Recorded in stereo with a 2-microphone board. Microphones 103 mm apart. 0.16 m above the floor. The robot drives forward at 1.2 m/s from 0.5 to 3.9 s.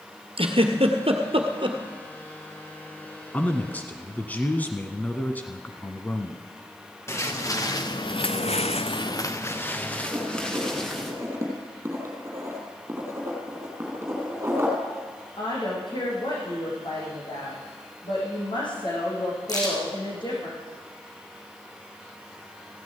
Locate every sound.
0.4 s a giggle: 65° right (ahead or behind), 1.6 m; by 1.8 s 50° right (ahead or behind), 1.9 m
3.3 s a man speaking: 15° left (ahead or behind), 1.2 m
7.1 s footsteps: 30° left (ahead or behind), 2.5 m; by 11.1 s centre (ahead or behind), 3.5 m
10.1 s writing: 25° right (ahead or behind), 4 m
15.4 s a woman speaking: 50° left (ahead or behind), 7.5 m
19.5 s a crack: 40° left (ahead or behind), 5.5 m